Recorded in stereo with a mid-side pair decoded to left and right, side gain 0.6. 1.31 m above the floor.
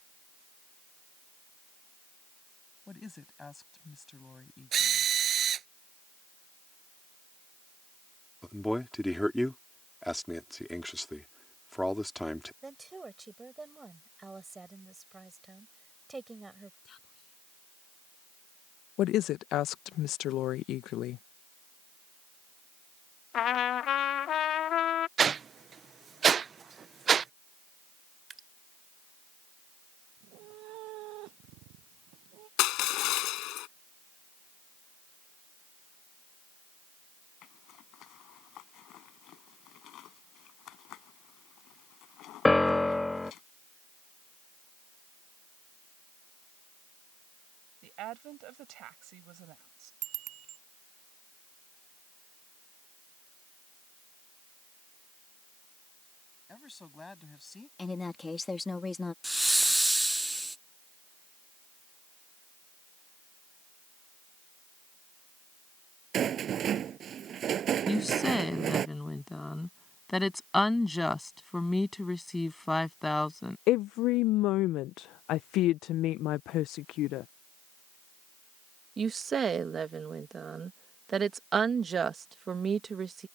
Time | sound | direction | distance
2.9 | a woman speaking | 20° left | ?
4.7 | a drill | 45° right | ?
8.4 | a man speaking | 5° left | ?
12.6 | a woman speaking | 15° right | ?
16.9 | whispering | 45° left | ?
19.0 | a woman speaking | 60° left | ?
23.3 | a trumpet | 50° left | ?
25.2 | a whoosh | 35° right | ?
28.3 | dripping | 30° right | ?
30.2 | a cat meowing | 70° right | ?
32.6 | crushing | 70° left | ?
37.4 | a zipper | 60° left | ?
42.5 | a piano | 10° left | ?
47.8 | a woman speaking | 65° right | ?
50.0 | a bicycle bell | 55° right | ?
56.5 | a man speaking | 15° left | ?
57.8 | a woman speaking | 15° left | ?
59.2 | a hiss | 5° right | ?
66.1 | a rattle | 45° right | ?
67.9 | a woman speaking | 10° left | ?
73.7 | a woman speaking | 65° left | ?
79.0 | a woman speaking | 35° right | ?